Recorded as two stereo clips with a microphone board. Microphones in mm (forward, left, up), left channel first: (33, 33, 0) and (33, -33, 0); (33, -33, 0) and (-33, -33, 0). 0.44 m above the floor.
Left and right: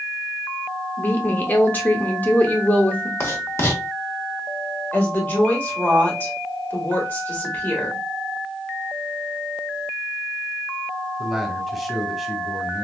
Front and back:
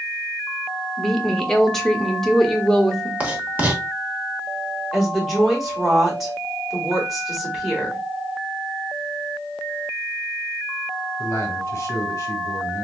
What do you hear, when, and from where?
1.0 s a woman speaking: 85° left, 0.8 m
3.2 s writing: 120° left, 0.9 m
4.9 s a woman speaking: 95° left, 1.6 m
11.2 s a man speaking: straight ahead, 0.9 m